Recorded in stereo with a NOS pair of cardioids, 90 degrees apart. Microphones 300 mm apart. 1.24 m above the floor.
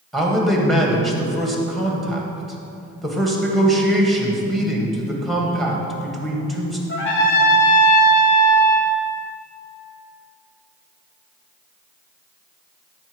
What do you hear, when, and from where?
0.1 s a man speaking: straight ahead, 1.6 m
6.9 s a trumpet: 40° left, 1.6 m